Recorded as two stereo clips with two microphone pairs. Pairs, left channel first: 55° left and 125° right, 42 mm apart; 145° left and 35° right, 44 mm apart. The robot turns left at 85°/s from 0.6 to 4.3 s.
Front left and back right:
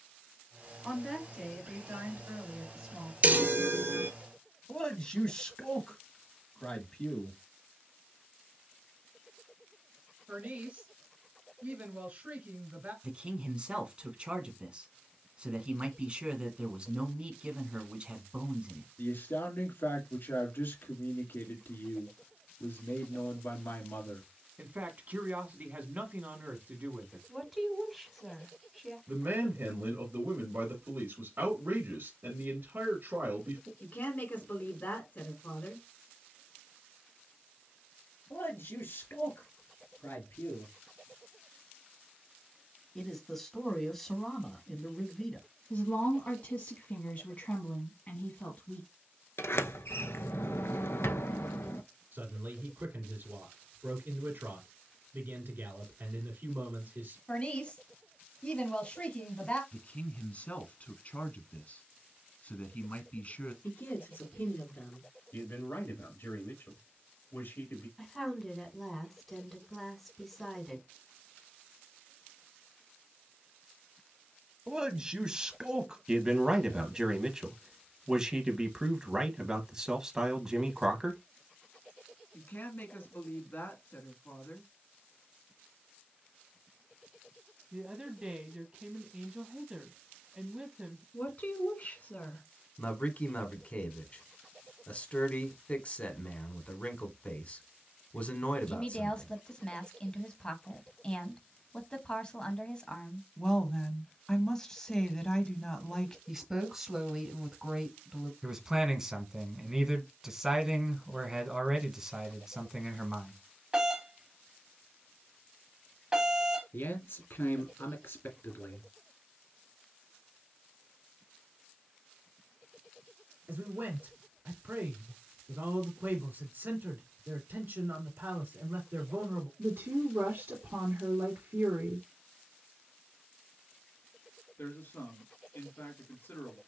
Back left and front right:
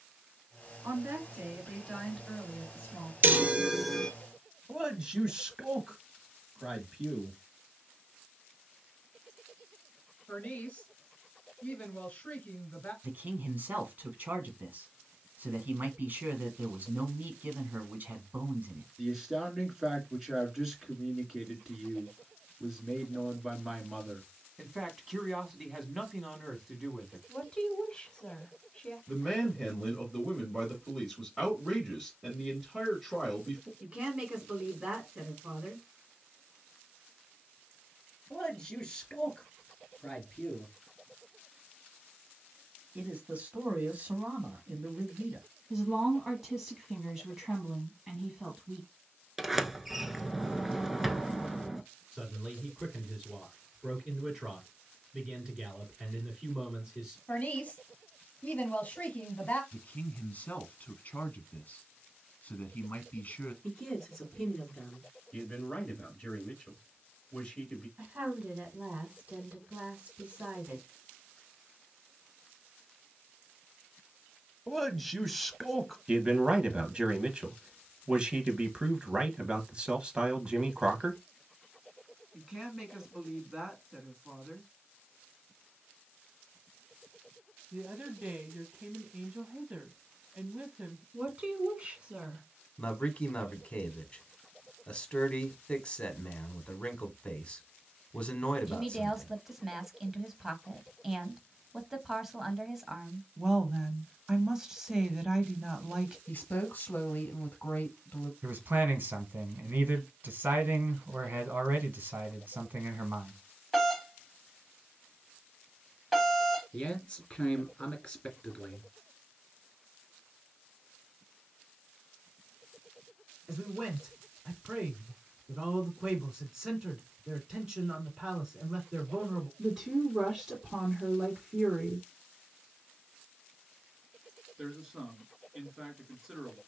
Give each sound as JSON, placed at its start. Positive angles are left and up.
{"t": 0.8, "sound": "a woman speaking", "azimuth_deg": -25, "distance_m": 3.5}
{"t": 3.2, "sound": "a chime", "azimuth_deg": -70, "distance_m": 0.9}
{"t": 4.7, "sound": "a man speaking", "azimuth_deg": 15, "distance_m": 1.5}
{"t": 10.3, "sound": "a woman speaking", "azimuth_deg": -155, "distance_m": 1.5}
{"t": 13.0, "sound": "a man speaking", "azimuth_deg": -70, "distance_m": 1.7}
{"t": 19.0, "sound": "a man speaking", "azimuth_deg": 45, "distance_m": 2.5}
{"t": 24.6, "sound": "a man speaking", "azimuth_deg": -125, "distance_m": 1.6}
{"t": 27.3, "sound": "a woman speaking", "azimuth_deg": 150, "distance_m": 1.4}
{"t": 29.1, "sound": "a man speaking", "azimuth_deg": -125, "distance_m": 2.5}
{"t": 33.8, "sound": "a woman speaking", "azimuth_deg": 30, "distance_m": 2.5}
{"t": 38.3, "sound": "a man speaking", "azimuth_deg": 70, "distance_m": 3.0}
{"t": 43.0, "sound": "a man speaking", "azimuth_deg": -25, "distance_m": 1.2}
{"t": 45.7, "sound": "a woman speaking", "azimuth_deg": 40, "distance_m": 1.5}
{"t": 49.4, "sound": "a sliding door", "azimuth_deg": 45, "distance_m": 0.6}
{"t": 52.1, "sound": "a man speaking", "azimuth_deg": -110, "distance_m": 2.5}
{"t": 57.3, "sound": "a woman speaking", "azimuth_deg": 105, "distance_m": 1.4}
{"t": 59.7, "sound": "a man speaking", "azimuth_deg": 100, "distance_m": 1.6}
{"t": 63.6, "sound": "a woman speaking", "azimuth_deg": 55, "distance_m": 2.5}
{"t": 65.3, "sound": "a man speaking", "azimuth_deg": 65, "distance_m": 3.0}
{"t": 68.0, "sound": "a woman speaking", "azimuth_deg": -30, "distance_m": 1.8}
{"t": 74.7, "sound": "a man speaking", "azimuth_deg": -130, "distance_m": 1.0}
{"t": 76.1, "sound": "a man speaking", "azimuth_deg": -75, "distance_m": 1.1}
{"t": 82.3, "sound": "a woman speaking", "azimuth_deg": 40, "distance_m": 2.0}
{"t": 87.7, "sound": "a woman speaking", "azimuth_deg": -80, "distance_m": 1.4}
{"t": 91.1, "sound": "a woman speaking", "azimuth_deg": 20, "distance_m": 2.0}
{"t": 92.8, "sound": "a man speaking", "azimuth_deg": 90, "distance_m": 1.3}
{"t": 98.7, "sound": "a woman speaking", "azimuth_deg": 35, "distance_m": 1.0}
{"t": 103.4, "sound": "a woman speaking", "azimuth_deg": 10, "distance_m": 1.0}
{"t": 106.3, "sound": "a woman speaking", "azimuth_deg": 165, "distance_m": 1.3}
{"t": 108.4, "sound": "a man speaking", "azimuth_deg": -50, "distance_m": 1.6}
{"t": 113.7, "sound": "a doorbell", "azimuth_deg": -120, "distance_m": 1.5}
{"t": 116.7, "sound": "a man speaking", "azimuth_deg": 75, "distance_m": 2.5}
{"t": 123.5, "sound": "a man speaking", "azimuth_deg": -115, "distance_m": 2.5}
{"t": 129.6, "sound": "a woman speaking", "azimuth_deg": -115, "distance_m": 2.5}
{"t": 134.6, "sound": "a man speaking", "azimuth_deg": 40, "distance_m": 2.5}